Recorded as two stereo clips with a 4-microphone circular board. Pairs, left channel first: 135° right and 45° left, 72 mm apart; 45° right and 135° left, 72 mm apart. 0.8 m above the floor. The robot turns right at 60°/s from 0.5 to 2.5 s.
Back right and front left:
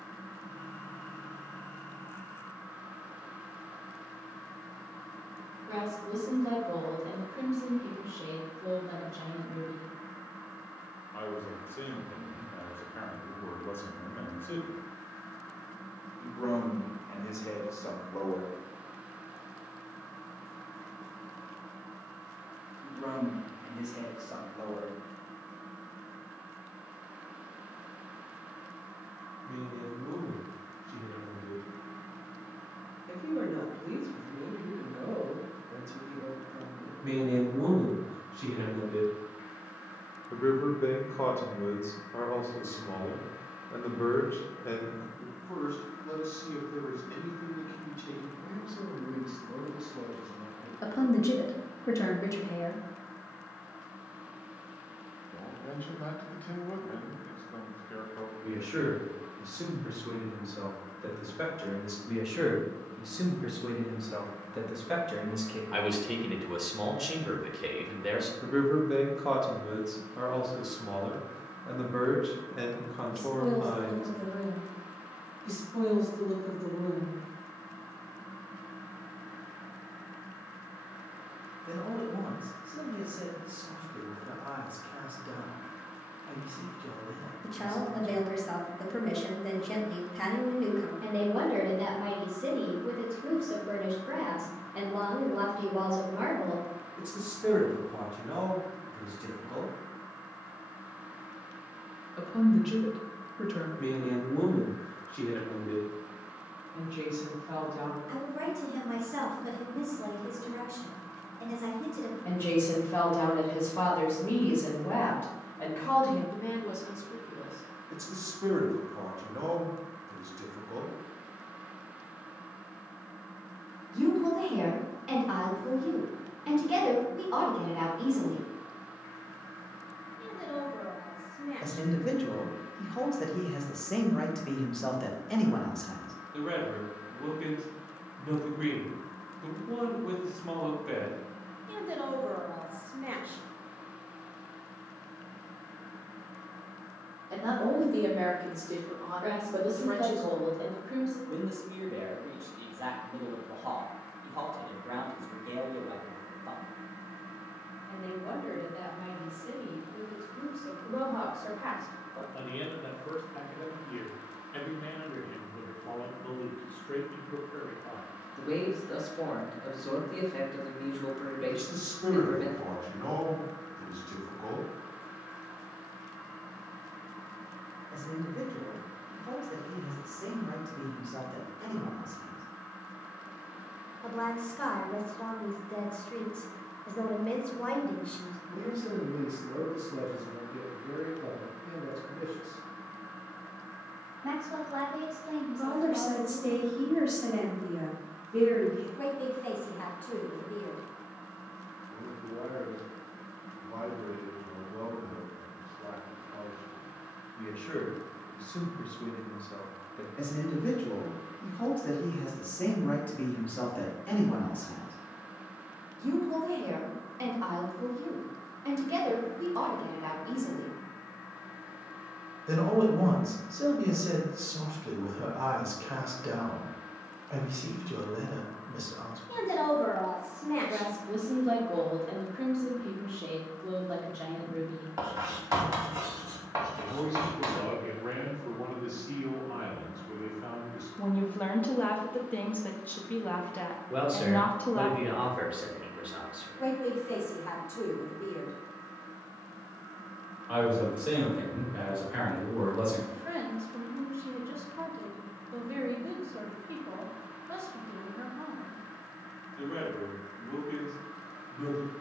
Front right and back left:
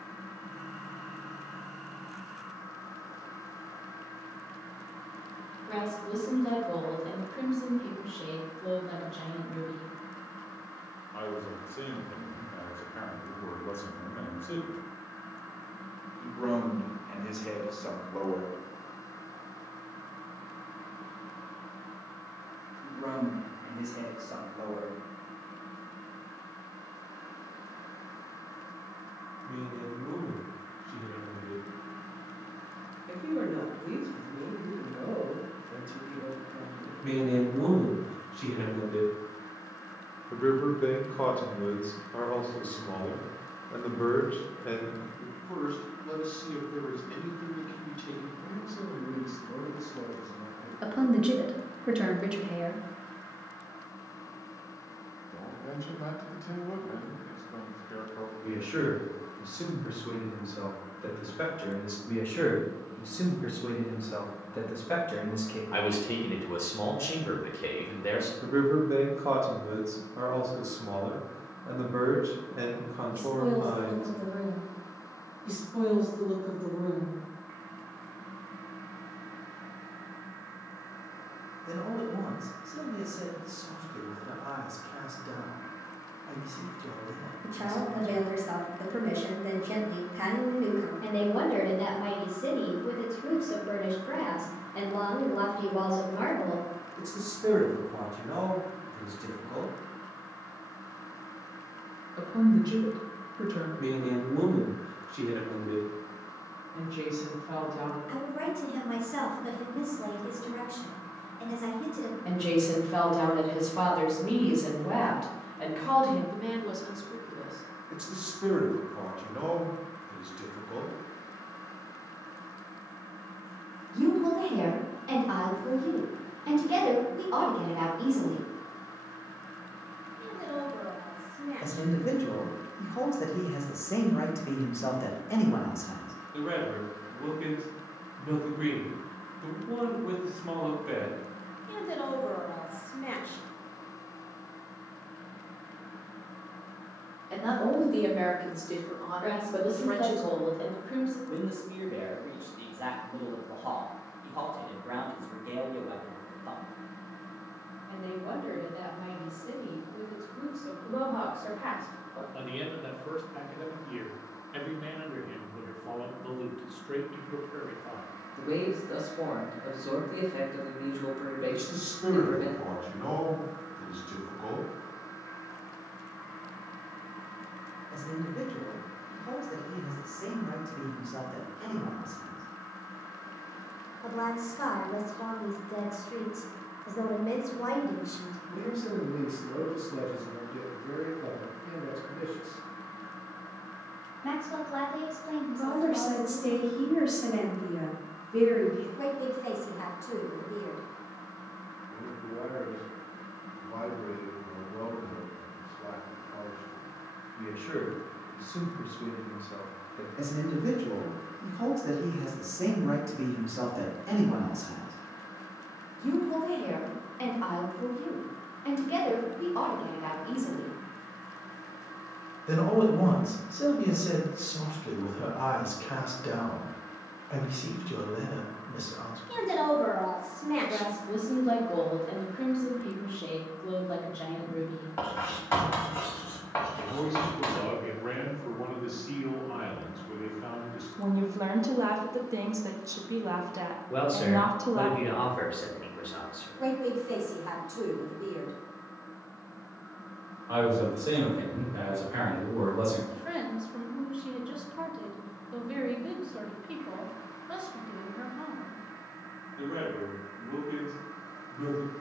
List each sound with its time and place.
5.7 s a woman speaking: 40° left, 1.4 m
11.1 s a man speaking: 90° right, 0.6 m
16.2 s a man speaking: 125° right, 0.7 m
22.8 s a man speaking: 120° left, 1.4 m
29.4 s a man speaking: 90° left, 1.1 m
33.1 s a woman speaking: 75° left, 1.2 m
37.0 s a man speaking: 45° left, 1.8 m
40.3 s a man speaking: 100° right, 0.5 m
45.2 s a man speaking: 105° right, 0.9 m
48.4 s a man speaking: 30° right, 0.8 m
50.8 s a woman speaking: 155° right, 0.6 m
55.3 s a man speaking: 75° right, 0.6 m
58.4 s a man speaking: 75° left, 1.9 m
62.1 s a man speaking: 35° right, 1.1 m
65.7 s a man speaking: 40° right, 0.6 m
68.4 s a man speaking: 125° left, 0.7 m
73.1 s a woman speaking: 160° left, 0.7 m
75.5 s a woman speaking: 70° left, 1.5 m
81.7 s a man speaking: 105° left, 0.9 m
87.4 s a woman speaking: 140° left, 0.8 m
91.0 s a woman speaking: 10° right, 0.7 m
97.0 s a man speaking: 115° left, 1.5 m
102.2 s a woman speaking: 130° left, 0.9 m
103.8 s a man speaking: 160° left, 1.0 m
106.7 s a woman speaking: 110° left, 1.5 m
108.1 s a woman speaking: 15° left, 1.8 m
112.2 s a woman speaking: 120° right, 0.9 m
116.3 s a woman speaking: 130° right, 0.7 m
117.9 s a man speaking: 60° left, 0.8 m
123.9 s a woman speaking: 120° left, 1.2 m
130.2 s a woman speaking: 145° left, 0.6 m
131.6 s a man speaking: 60° right, 0.6 m
136.3 s a man speaking: 100° left, 0.8 m
141.7 s a woman speaking: 5° right, 0.5 m
147.3 s a woman speaking: 55° left, 1.6 m
149.2 s a woman speaking: 20° left, 1.4 m
151.3 s a man speaking: 85° left, 0.8 m
157.9 s a woman speaking: 150° left, 1.5 m
160.8 s a woman speaking: 75° left, 1.8 m
162.3 s a man speaking: 145° right, 0.7 m
168.4 s a man speaking: 130° left, 1.1 m
171.5 s a man speaking: 70° left, 1.8 m
177.9 s a man speaking: 35° left, 1.5 m
184.0 s a woman speaking: 65° right, 0.5 m
188.5 s a man speaking: 45° left, 1.8 m
194.2 s a woman speaking: 25° left, 1.7 m
195.6 s a woman speaking: 50° left, 1.1 m
199.0 s a woman speaking: 80° right, 0.7 m
201.9 s a man speaking: 10° left, 1.4 m
207.4 s a man speaking: 80° right, 0.7 m
210.2 s a man speaking: 165° left, 1.1 m
216.0 s a woman speaking: 5° left, 0.8 m
222.5 s a man speaking: 5° left, 0.9 m
229.3 s a woman speaking: 120° right, 0.7 m
230.7 s a woman speaking: 5° left, 0.6 m
235.0 s writing: 15° left, 1.3 m
236.8 s a man speaking: 50° left, 2.0 m
241.0 s a woman speaking: 165° left, 0.5 m
243.9 s a man speaking: straight ahead, 0.7 m
246.6 s a woman speaking: 170° left, 1.0 m
250.5 s a man speaking: 110° left, 1.4 m
253.1 s a woman speaking: 70° left, 0.7 m
259.6 s a man speaking: 135° left, 1.3 m